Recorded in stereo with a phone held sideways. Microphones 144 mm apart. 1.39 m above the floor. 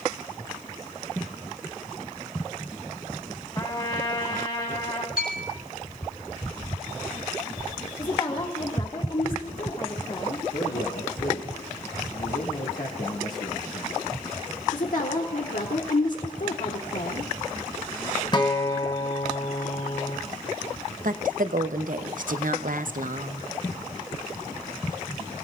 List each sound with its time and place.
3.5 s a trumpet: 35° left (ahead or behind), 3 m
5.2 s a bell: 80° left, 7.5 m
8.0 s a woman speaking: 35° left (ahead or behind), 1.7 m
10.5 s a man speaking: 65° left (ahead or behind), 2 m
14.7 s a woman speaking: 65° left (ahead or behind), 1.5 m
18.3 s a guitar: 30° left (ahead or behind), 1.8 m
21.0 s a woman speaking: 70° right (ahead or behind), 0.7 m